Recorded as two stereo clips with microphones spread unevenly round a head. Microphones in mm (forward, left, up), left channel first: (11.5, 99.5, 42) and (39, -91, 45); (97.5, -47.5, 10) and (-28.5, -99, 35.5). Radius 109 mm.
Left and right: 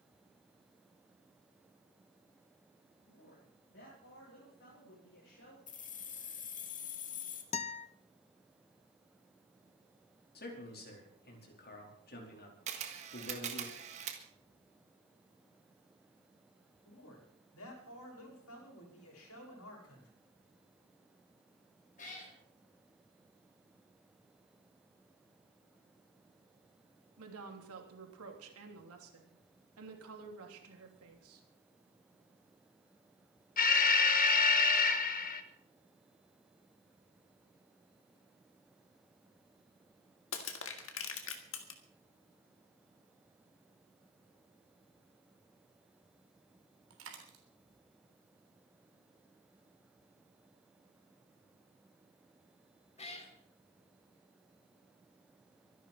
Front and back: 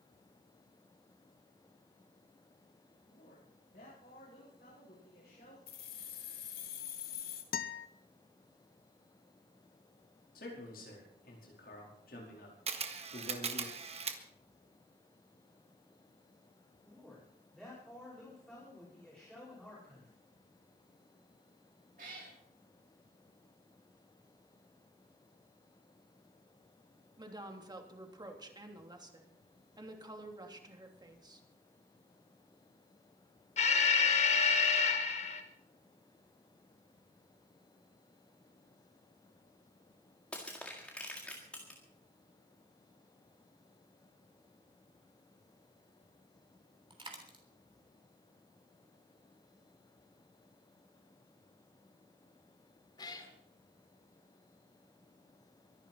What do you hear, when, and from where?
3.1 s a man speaking: 65° left, 9.5 m
5.7 s keys jangling: 50° left, 1.7 m
7.5 s a guitar: 45° left, 0.7 m
10.3 s a man speaking: 60° left, 4.5 m
12.7 s a camera shutter: 135° right, 1.5 m
16.9 s a man speaking: 110° left, 6 m
22.0 s a cat meowing: 155° left, 4 m
27.2 s a woman speaking: 100° right, 3 m
33.6 s an alarm: 70° left, 1.1 m
40.3 s crushing: 115° left, 1.7 m
46.9 s a dropped coin: 110° right, 3.5 m
53.0 s a cat meowing: 80° left, 1.5 m